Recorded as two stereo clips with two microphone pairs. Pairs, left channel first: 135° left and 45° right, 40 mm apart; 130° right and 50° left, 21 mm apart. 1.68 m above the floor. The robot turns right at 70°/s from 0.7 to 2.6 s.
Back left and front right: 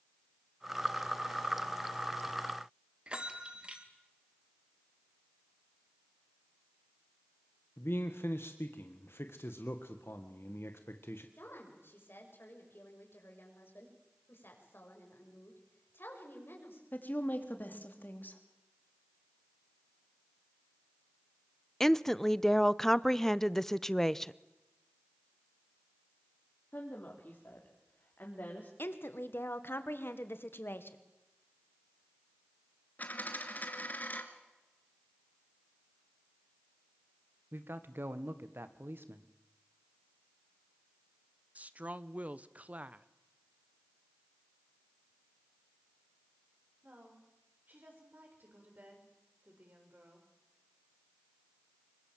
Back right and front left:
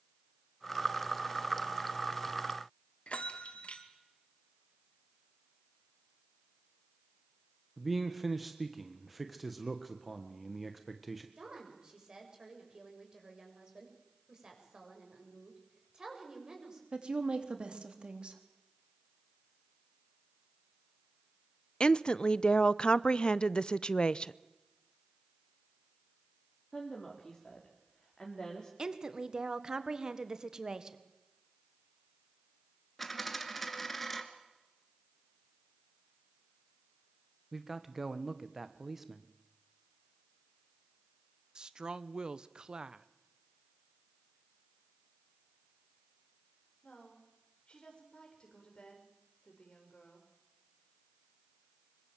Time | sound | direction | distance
3.1 | a bell | 110° right | 2.5 m
7.8 | a man speaking | 140° left | 1.7 m
11.4 | a woman speaking | 110° left | 7 m
16.9 | a woman speaking | 95° left | 3.5 m
21.8 | a woman speaking | 150° right | 0.7 m
26.7 | a woman speaking | 160° left | 3.5 m
28.8 | a woman speaking | 110° left | 1.6 m
33.0 | a dropped coin | 155° left | 2.5 m
37.5 | a man speaking | 25° right | 1.7 m
41.5 | a woman speaking | 5° left | 1.0 m
46.8 | a woman speaking | 85° right | 6.5 m